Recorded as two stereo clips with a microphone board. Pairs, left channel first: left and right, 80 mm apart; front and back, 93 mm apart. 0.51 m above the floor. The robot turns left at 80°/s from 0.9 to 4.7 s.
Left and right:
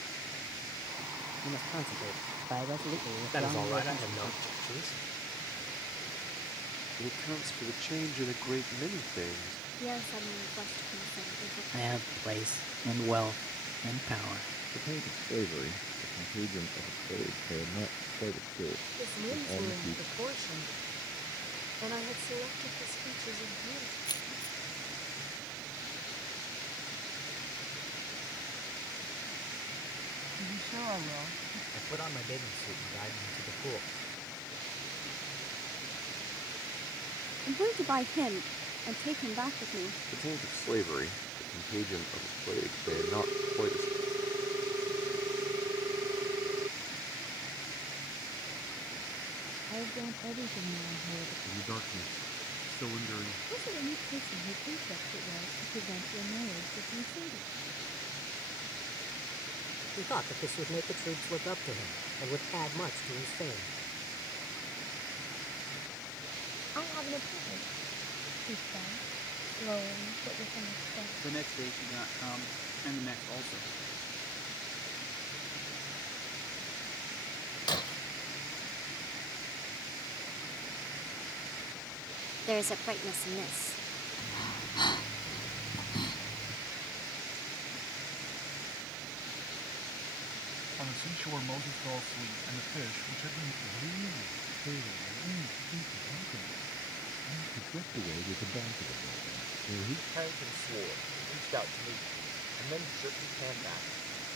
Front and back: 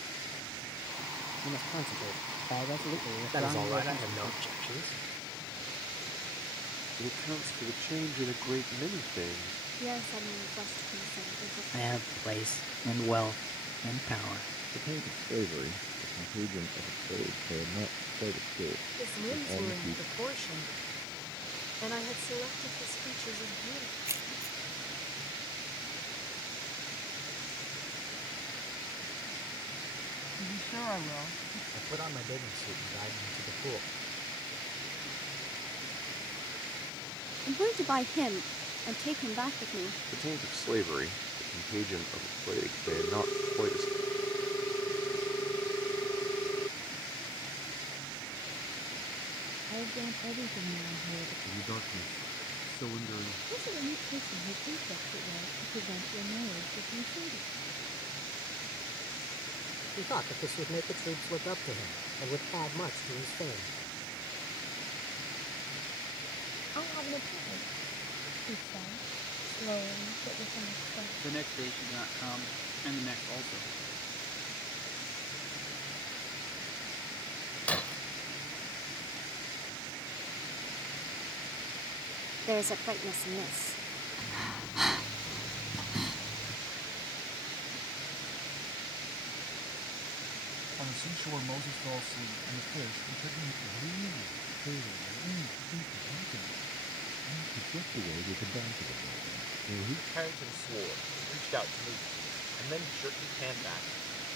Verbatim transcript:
You must concentrate. Fire resolutely. That is all right. I have no objections. It accounts for the change in a great many things. Yes, I mean, just I have place and wealth and power. The pain of slavery, the contagion of a slave, they are not quite as good. His limbs were in proportion, and I had selected his features as beautiful. Are you sure I will? I put on my bathing suit and dived into the pool. I'm going to buy him and take him back with me. The taint of slavery, the contagion of a plague, they are not quite as... I have done everything around here. In the darkness, cylinder... Was it any person whose pretext it was to prevent your marriage with Mercedes? He thought that this would make the troops look up to him, and would add much to his fame. I have an appointment. He said, slowly, but with an expression. The next day she did not come, and the next also. There is a brightness in this. On the seashore, Moses fell asleep, and the fish, which had been really failing and only sleeping happily, and he swept away with the back of the boat, where he carried and swore, reached out to me, and then jerked his hand back,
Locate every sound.
1.4 s a man speaking: 60° left; by 4.3 s 170° right
3.3 s a man speaking: 175° left; by 5.0 s 65° left
7.0 s a man speaking: 175° left
9.8 s a woman speaking: 145° left
11.7 s a man speaking: 50° right
14.8 s a man speaking: 135° left
19.0 s a woman speaking: 85° right
24.1 s keys jangling: 120° left
30.4 s a woman speaking: 70° right
31.7 s a man speaking: 150° left
37.5 s a woman speaking: 100° right
40.1 s a man speaking: 100° left
42.9 s a ringtone: 60° right
49.7 s a woman speaking: 150° right
51.5 s a man speaking: 25° left
53.5 s a woman speaking: 150° left
60.0 s a man speaking: 35° left
66.8 s a woman speaking: 15° left
71.2 s a man speaking: 65° left
77.7 s breaking glass: 75° left
82.5 s a woman speaking: straight behind
84.2 s breathing: 95° left
90.8 s a man speaking: 160° right
93.6 s a man speaking: 45° right
97.5 s a man speaking: 170° left
100.2 s a man speaking: 100° right